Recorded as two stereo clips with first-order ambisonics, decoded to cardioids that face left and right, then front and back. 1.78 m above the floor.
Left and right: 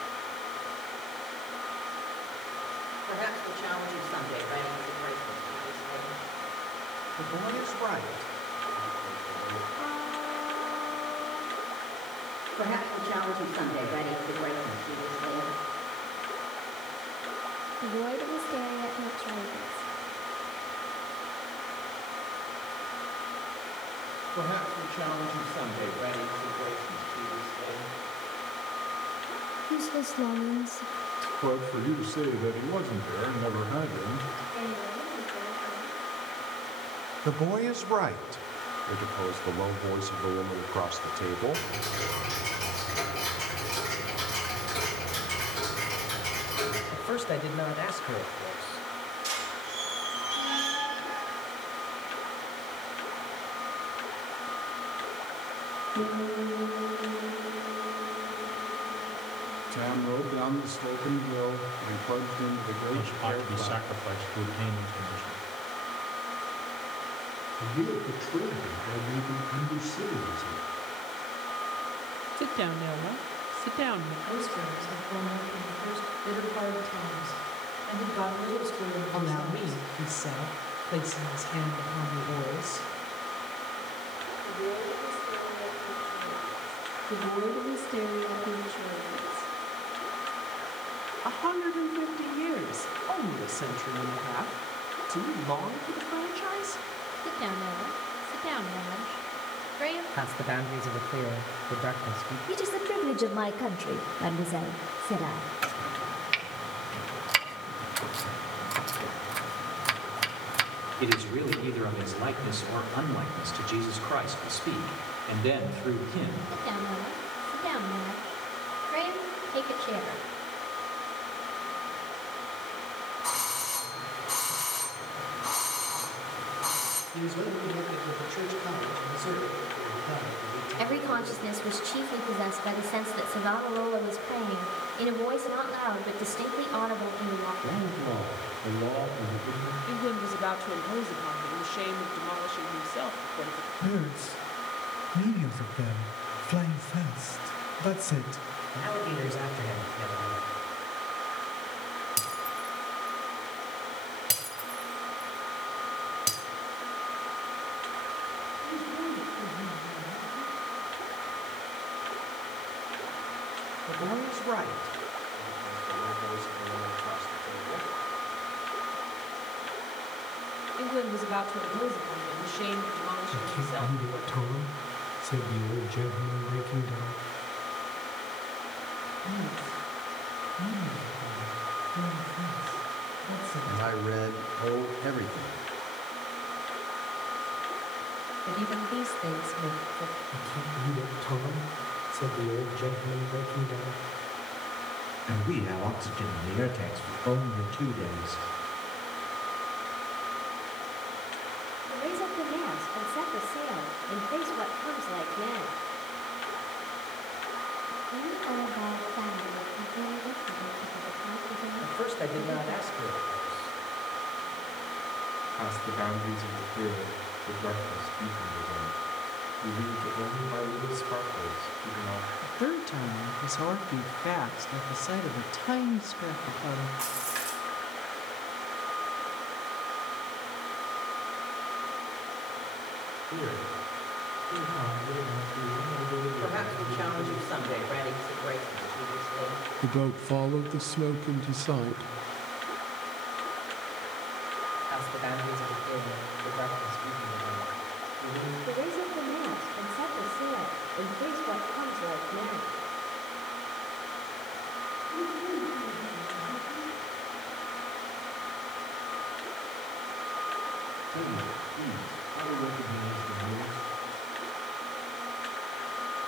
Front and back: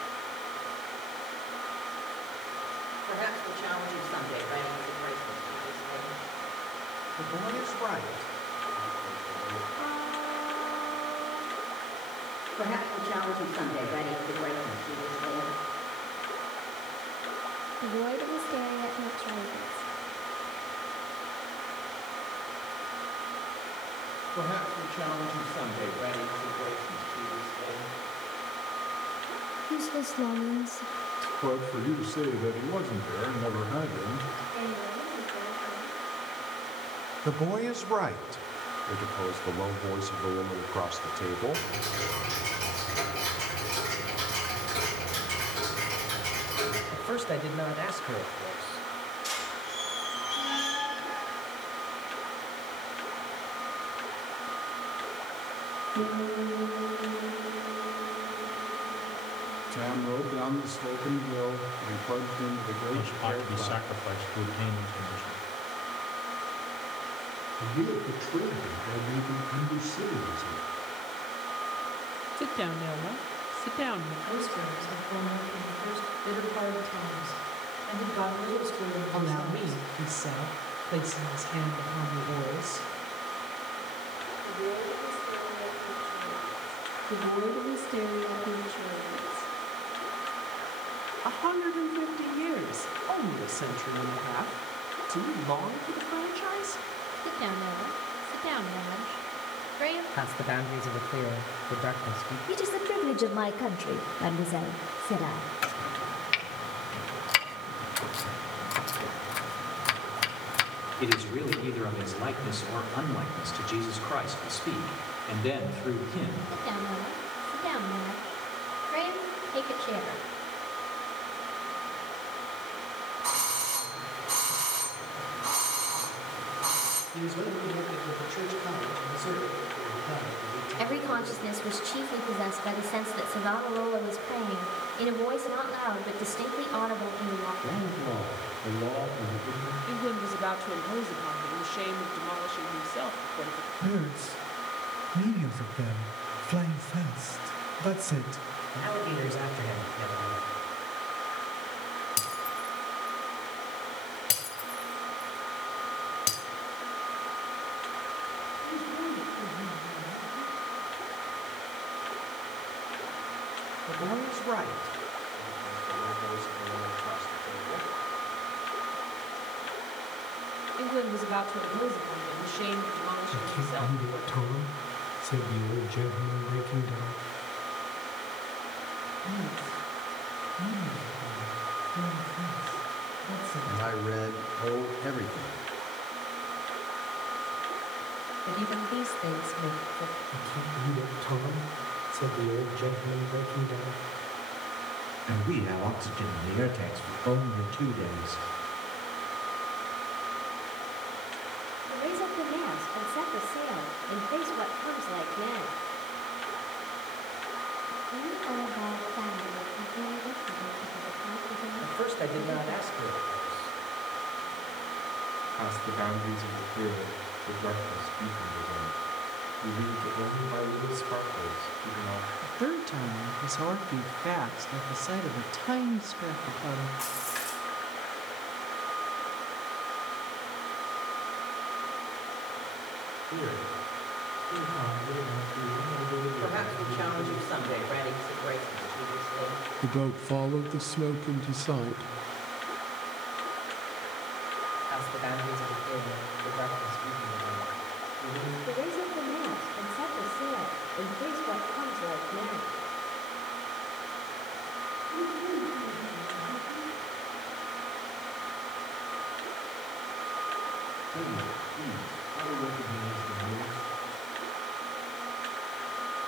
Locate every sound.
3.1 s a woman speaking: 155° right, 4.5 m; by 6.2 s 145° right, 8 m
7.2 s a man speaking: 80° right, 2.5 m
9.8 s a trumpet: 165° left, 1.6 m
12.6 s a woman speaking: 90° right, 3 m
17.8 s a woman speaking: 160° right, 0.8 m
24.4 s a woman speaking: 125° right, 6.5 m
29.7 s a woman speaking: 55° left, 0.6 m
31.4 s a man speaking: 105° right, 1.7 m
34.5 s a woman speaking: 175° left, 5 m
37.2 s a man speaking: 110° right, 0.9 m
41.5 s ticking: 155° right, 5.5 m
46.9 s a man speaking: 120° left, 1.0 m
49.2 s a squeak: 110° right, 3.5 m
56.0 s a piano: 150° right, 5.5 m
59.7 s a man speaking: 105° right, 1.3 m
62.9 s a man speaking: 30° right, 1.1 m
67.6 s a man speaking: 165° left, 4 m
72.4 s a woman speaking: 90° right, 0.6 m
74.3 s a woman speaking: 165° right, 8 m
79.1 s a woman speaking: 150° left, 1.4 m
84.4 s a woman speaking: 150° right, 7.5 m
87.1 s a woman speaking: 155° right, 3.5 m
91.2 s a woman speaking: 160° right, 1.5 m
97.2 s a woman speaking: 170° right, 0.9 m
100.1 s a man speaking: 20° right, 0.8 m
102.5 s a woman speaking: 5° right, 0.8 m
105.6 s chopping: 30° right, 0.7 m
111.0 s a man speaking: 80° right, 3 m
116.5 s a woman speaking: 130° right, 2.5 m
123.2 s a doorbell: 165° left, 4 m
127.1 s a man speaking: 135° right, 6 m
130.8 s a woman speaking: 125° right, 2.5 m
137.6 s a man speaking: 105° right, 3 m
139.9 s a woman speaking: 95° left, 0.8 m
143.8 s a man speaking: 120° left, 1.0 m
148.7 s a man speaking: 175° left, 4.5 m
152.2 s breaking glass: 25° right, 2 m
158.6 s a man speaking: 135° right, 8.5 m
163.9 s a man speaking: 135° right, 3 m
170.8 s a woman speaking: 175° right, 2 m
173.3 s a man speaking: 25° left, 1.6 m
179.2 s a man speaking: 130° right, 7 m
183.7 s a man speaking: 100° right, 1.1 m
188.5 s a woman speaking: 5° left, 1.5 m
190.3 s a man speaking: 175° right, 4.5 m
195.3 s a man speaking: 160° left, 4 m
201.9 s a woman speaking: 165° right, 1.4 m
208.1 s a woman speaking: 110° right, 3 m
211.8 s a man speaking: 175° left, 2.5 m
215.6 s a man speaking: 150° left, 2 m
222.4 s a woman speaking: 125° left, 0.6 m
227.0 s a splash: 100° right, 5 m
233.3 s a man speaking: 160° right, 5 m
236.4 s a woman speaking: 165° right, 6.5 m
239.8 s a woman speaking: 120° right, 0.6 m
244.9 s a man speaking: 130° right, 3.5 m
248.7 s a woman speaking: 70° right, 1.8 m
255.1 s a man speaking: 170° left, 5 m
261.1 s a man speaking: 100° right, 3.5 m